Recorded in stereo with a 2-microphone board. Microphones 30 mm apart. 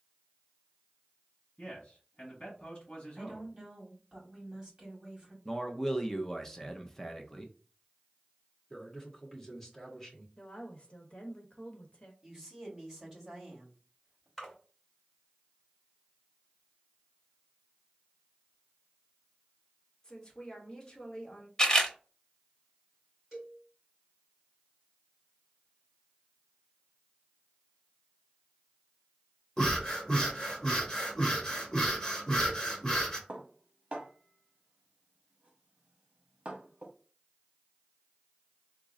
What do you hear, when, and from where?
1.6 s a man speaking: 30° left (ahead or behind), 1.5 m
3.1 s a woman speaking: 20° right (ahead or behind), 2.0 m
5.5 s a man speaking: 15° left (ahead or behind), 0.6 m
8.7 s a man speaking: 10° left (ahead or behind), 1.5 m
10.4 s a woman speaking: 40° left (ahead or behind), 1.1 m
12.2 s a woman speaking: 10° right (ahead or behind), 2 m
14.4 s a splash: 5° left (ahead or behind), 2.5 m
20.0 s a woman speaking: 25° left (ahead or behind), 1.2 m
21.6 s a camera shutter: 20° left (ahead or behind), 0.7 m
23.3 s a cowbell: centre (ahead or behind), 2.5 m
29.6 s breathing: 20° left (ahead or behind), 1.2 m
33.3 s dishes clattering: 40° right (ahead or behind), 1.0 m